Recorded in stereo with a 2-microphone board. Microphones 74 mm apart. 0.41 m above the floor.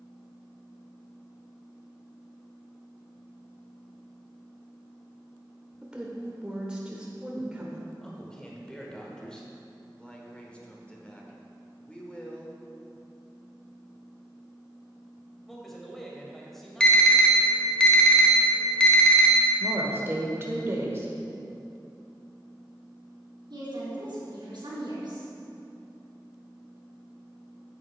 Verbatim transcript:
But the words just wouldn't come out. Uncle can't bear doctors. Like Rainstorm did back. We will. Smoke is in the way again, and I can see nothing. Laura stayed two days. He has done this with me for some years.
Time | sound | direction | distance
5.8 | a woman speaking | 10° right (ahead or behind) | 1.3 m
8.0 | a man speaking | 10° left (ahead or behind) | 1.5 m
10.0 | a man speaking | 15° left (ahead or behind) | 1.3 m
15.5 | a man speaking | 5° left (ahead or behind) | 1.9 m
16.8 | an alarm | 10° left (ahead or behind) | 1.4 m
19.6 | a woman speaking | 30° right (ahead or behind) | 1.5 m
23.5 | a woman speaking | 75° right (ahead or behind) | 3.5 m